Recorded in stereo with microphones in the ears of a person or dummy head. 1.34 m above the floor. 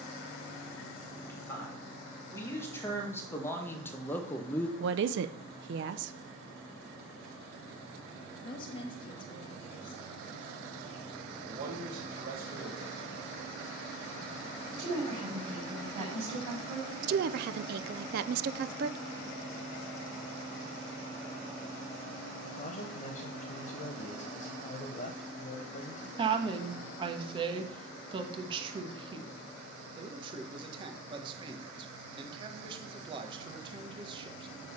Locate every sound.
1.2 s a man speaking: 20° left (ahead or behind), 3 m; by 4.7 s 10° left (ahead or behind), 0.9 m
4.8 s a woman speaking: 65° right (ahead or behind), 0.6 m
8.4 s a woman speaking: 35° left (ahead or behind), 2 m
11.5 s a man speaking: 50° right (ahead or behind), 3.5 m
14.7 s a woman speaking: 50° right (ahead or behind), 5 m
17.0 s a woman speaking: 55° right (ahead or behind), 0.5 m
22.4 s a man speaking: 35° left (ahead or behind), 1.1 m
26.2 s a woman speaking: 25° right (ahead or behind), 1.2 m
30.0 s a man speaking: 25° right (ahead or behind), 1.3 m